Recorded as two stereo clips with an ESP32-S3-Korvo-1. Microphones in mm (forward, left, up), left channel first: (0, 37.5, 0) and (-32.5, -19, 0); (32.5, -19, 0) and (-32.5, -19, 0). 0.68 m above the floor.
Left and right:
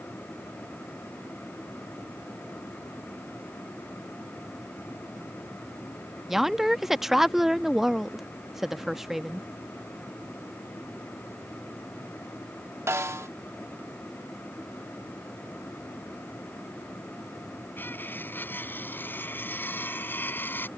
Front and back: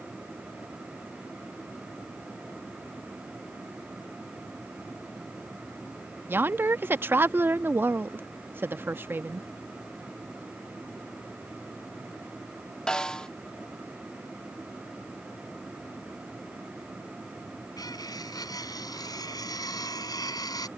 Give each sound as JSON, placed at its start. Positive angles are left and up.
{"t": 6.3, "sound": "a woman speaking", "azimuth_deg": 160}
{"t": 12.9, "sound": "a snare drum", "azimuth_deg": -75}
{"t": 17.8, "sound": "cutlery clinking", "azimuth_deg": 0}